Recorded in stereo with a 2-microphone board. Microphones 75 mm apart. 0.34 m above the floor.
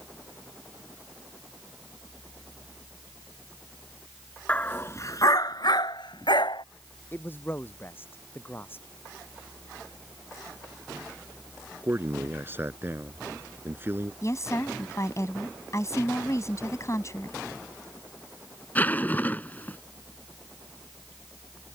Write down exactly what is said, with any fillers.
It was Rosebreast, the grosbeak. Accordingly, I sat down, and feeling... Yes, sir, replied Edward. I see no reason to the contrary.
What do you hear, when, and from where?
4.5 s a dog barking: 20° left (ahead or behind); by 6.6 s 85° left
7.1 s a man speaking: 30° left (ahead or behind)
11.8 s a man speaking: 30° right (ahead or behind)
14.2 s a woman speaking: 40° left (ahead or behind)
18.8 s a zipper: 20° left (ahead or behind)